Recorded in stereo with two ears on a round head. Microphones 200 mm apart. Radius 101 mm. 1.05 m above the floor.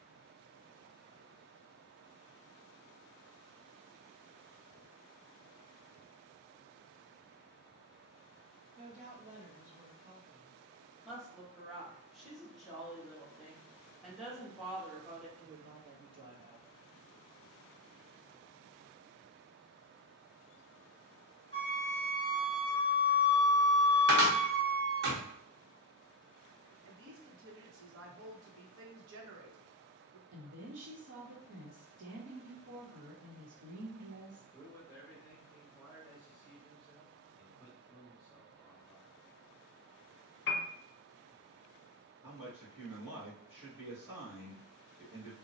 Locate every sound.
8.8 s a woman speaking: 35° right (ahead or behind), 1.2 m
11.1 s a woman speaking: centre (ahead or behind), 1.8 m
15.4 s a man speaking: 25° right (ahead or behind), 1.1 m
21.5 s a flute: 25° left (ahead or behind), 0.9 m
24.1 s a cupboard door: 50° right (ahead or behind), 1.1 m
26.9 s a woman speaking: 60° right (ahead or behind), 1.0 m
30.3 s a woman speaking: 60° right (ahead or behind), 1.0 m
34.5 s a man speaking: centre (ahead or behind), 1.3 m
40.5 s a piano: 55° left (ahead or behind), 0.5 m
42.2 s a man speaking: 10° right (ahead or behind), 1.7 m